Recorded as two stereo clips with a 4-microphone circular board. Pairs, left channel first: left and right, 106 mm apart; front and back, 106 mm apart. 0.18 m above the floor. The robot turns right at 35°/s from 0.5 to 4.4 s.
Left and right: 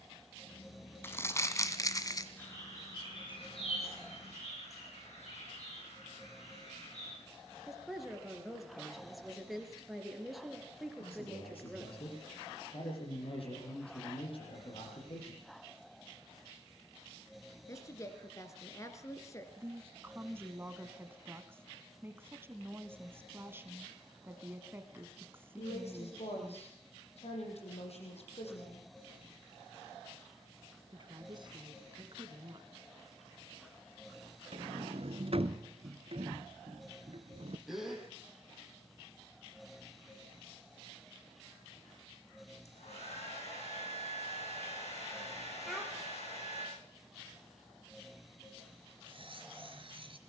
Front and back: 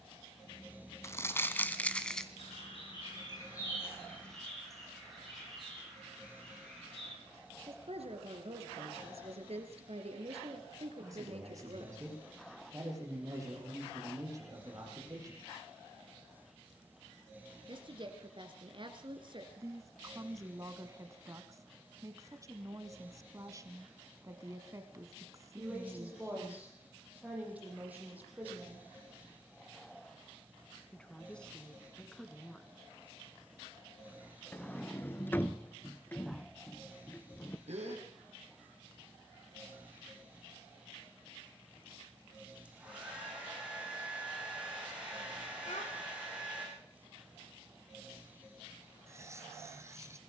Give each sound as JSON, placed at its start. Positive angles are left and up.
{"t": 1.0, "sound": "crumpling", "azimuth_deg": 40, "distance_m": 1.4}
{"t": 2.4, "sound": "a bird", "azimuth_deg": 20, "distance_m": 8.5}
{"t": 7.7, "sound": "a woman speaking", "azimuth_deg": 180, "distance_m": 4.0}
{"t": 11.0, "sound": "a man speaking", "azimuth_deg": 120, "distance_m": 9.0}
{"t": 17.7, "sound": "a woman speaking", "azimuth_deg": 145, "distance_m": 2.5}
{"t": 19.6, "sound": "a woman speaking", "azimuth_deg": -145, "distance_m": 1.2}
{"t": 25.6, "sound": "a woman speaking", "azimuth_deg": 105, "distance_m": 7.0}
{"t": 30.9, "sound": "a woman speaking", "azimuth_deg": -80, "distance_m": 2.0}
{"t": 34.5, "sound": "a sliding door", "azimuth_deg": -70, "distance_m": 0.7}
{"t": 37.7, "sound": "a gasp", "azimuth_deg": -175, "distance_m": 4.0}
{"t": 42.6, "sound": "a hair dryer", "azimuth_deg": 100, "distance_m": 8.0}
{"t": 45.6, "sound": "a child speaking", "azimuth_deg": 5, "distance_m": 2.5}
{"t": 49.1, "sound": "cutlery clinking", "azimuth_deg": -120, "distance_m": 1.6}